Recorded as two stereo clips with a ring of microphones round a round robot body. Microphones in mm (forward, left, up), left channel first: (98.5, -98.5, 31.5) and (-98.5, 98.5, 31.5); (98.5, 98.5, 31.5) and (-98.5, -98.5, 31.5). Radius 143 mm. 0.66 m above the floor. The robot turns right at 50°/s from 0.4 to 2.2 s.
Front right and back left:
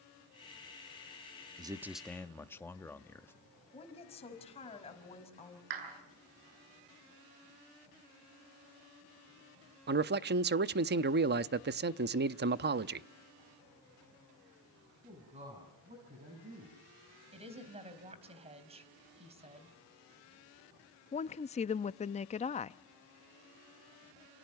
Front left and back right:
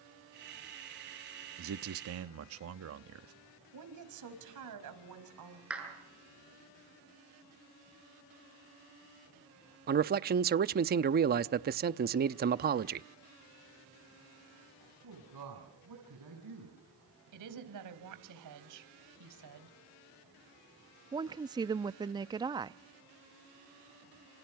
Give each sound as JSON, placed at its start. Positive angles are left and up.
{"t": 1.6, "sound": "a man speaking", "azimuth_deg": -155, "distance_m": 0.9}
{"t": 3.7, "sound": "a woman speaking", "azimuth_deg": -115, "distance_m": 5.5}
{"t": 5.7, "sound": "a clap", "azimuth_deg": 140, "distance_m": 7.0}
{"t": 9.9, "sound": "a man speaking", "azimuth_deg": 180, "distance_m": 0.8}
{"t": 15.0, "sound": "a man speaking", "azimuth_deg": -155, "distance_m": 6.5}
{"t": 17.3, "sound": "a woman speaking", "azimuth_deg": -155, "distance_m": 4.5}
{"t": 21.1, "sound": "a woman speaking", "azimuth_deg": -75, "distance_m": 0.5}